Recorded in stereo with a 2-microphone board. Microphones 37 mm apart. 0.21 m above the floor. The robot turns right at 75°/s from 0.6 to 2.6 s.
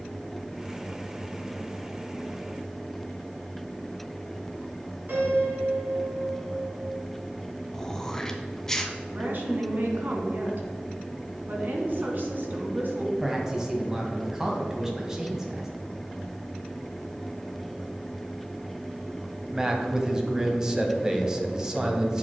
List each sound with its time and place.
5.1 s a piano: 65° right (ahead or behind), 2.5 m
7.7 s throat clearing: 15° left (ahead or behind), 0.8 m
9.1 s a woman speaking: 55° right (ahead or behind), 1.8 m
13.2 s a man speaking: 15° right (ahead or behind), 1.5 m
19.5 s a man speaking: 15° right (ahead or behind), 1.0 m